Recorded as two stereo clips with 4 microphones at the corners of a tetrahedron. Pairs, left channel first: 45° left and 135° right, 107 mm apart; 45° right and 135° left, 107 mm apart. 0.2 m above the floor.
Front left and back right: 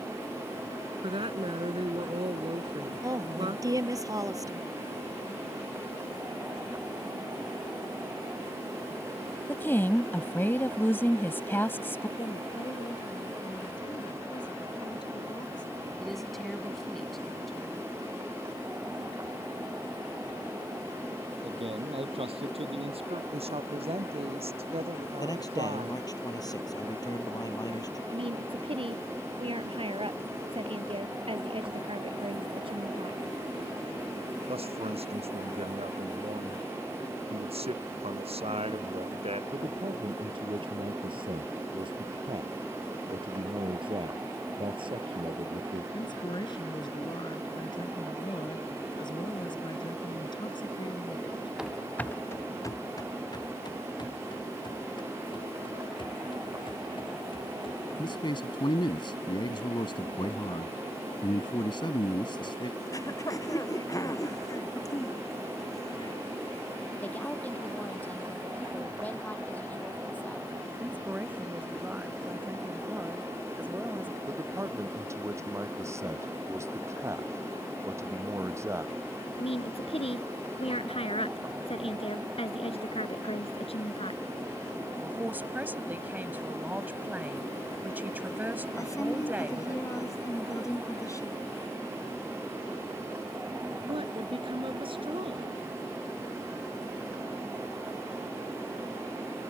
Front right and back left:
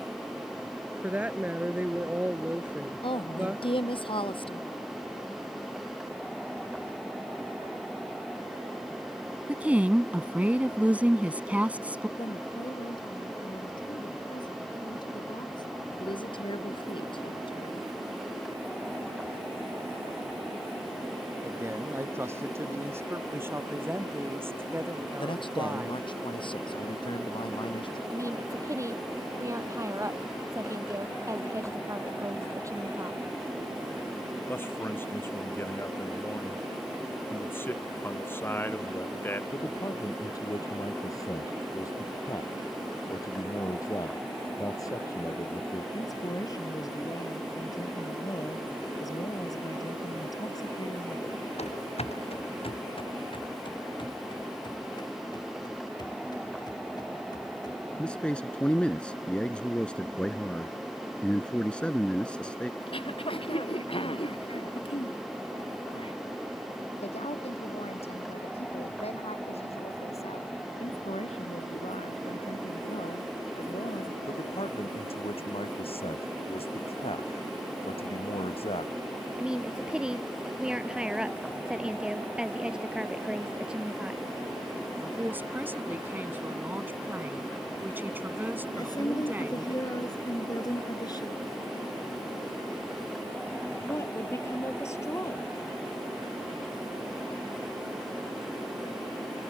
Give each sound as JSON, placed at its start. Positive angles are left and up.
{"t": 1.0, "sound": "a woman speaking", "azimuth_deg": -150}
{"t": 3.0, "sound": "a woman speaking", "azimuth_deg": -80}
{"t": 9.5, "sound": "a woman speaking", "azimuth_deg": 80}
{"t": 12.2, "sound": "a woman speaking", "azimuth_deg": 0}
{"t": 16.0, "sound": "a woman speaking", "azimuth_deg": -45}
{"t": 21.4, "sound": "a man speaking", "azimuth_deg": -160}
{"t": 23.3, "sound": "a woman speaking", "azimuth_deg": -155}
{"t": 25.2, "sound": "a man speaking", "azimuth_deg": -5}
{"t": 28.1, "sound": "a woman speaking", "azimuth_deg": -165}
{"t": 34.5, "sound": "a man speaking", "azimuth_deg": -115}
{"t": 39.5, "sound": "a man speaking", "azimuth_deg": -100}
{"t": 45.9, "sound": "a woman speaking", "azimuth_deg": 5}
{"t": 51.6, "sound": "running footsteps", "azimuth_deg": -50}
{"t": 58.0, "sound": "a man speaking", "azimuth_deg": 30}
{"t": 62.8, "sound": "throat clearing", "azimuth_deg": -10}
{"t": 67.0, "sound": "a woman speaking", "azimuth_deg": -30}
{"t": 70.8, "sound": "a woman speaking", "azimuth_deg": -60}
{"t": 74.3, "sound": "a man speaking", "azimuth_deg": -70}
{"t": 79.4, "sound": "a woman speaking", "azimuth_deg": 55}
{"t": 85.0, "sound": "a man speaking", "azimuth_deg": 180}
{"t": 88.7, "sound": "a woman speaking", "azimuth_deg": -5}
{"t": 93.9, "sound": "a woman speaking", "azimuth_deg": -105}